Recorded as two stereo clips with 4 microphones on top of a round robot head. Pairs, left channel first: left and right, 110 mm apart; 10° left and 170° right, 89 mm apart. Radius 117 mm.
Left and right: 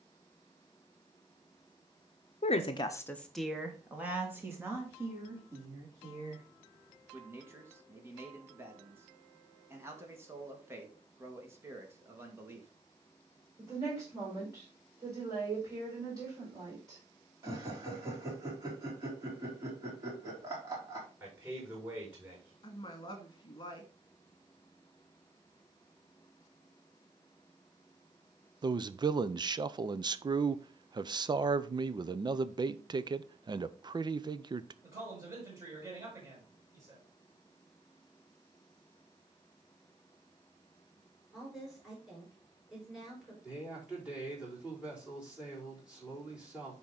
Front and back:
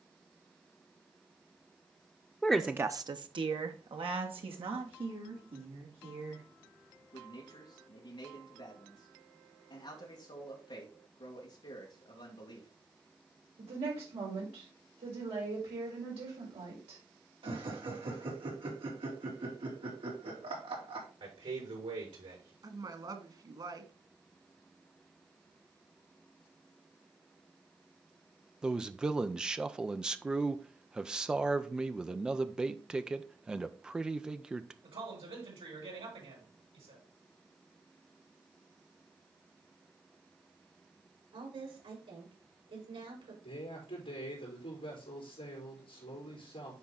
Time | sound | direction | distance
2.4 | a woman speaking | 90° left | 0.8 m
7.1 | a man speaking | 20° right | 1.7 m
13.6 | a woman speaking | 155° right | 4.5 m
17.4 | laughter | 155° right | 3.5 m
21.2 | a man speaking | 165° right | 6 m
22.6 | a woman speaking | 145° left | 1.7 m
28.6 | a man speaking | 95° right | 0.6 m
34.8 | a man speaking | 160° right | 6 m
41.3 | a woman speaking | straight behind | 4.5 m
43.4 | a man speaking | 10° right | 4 m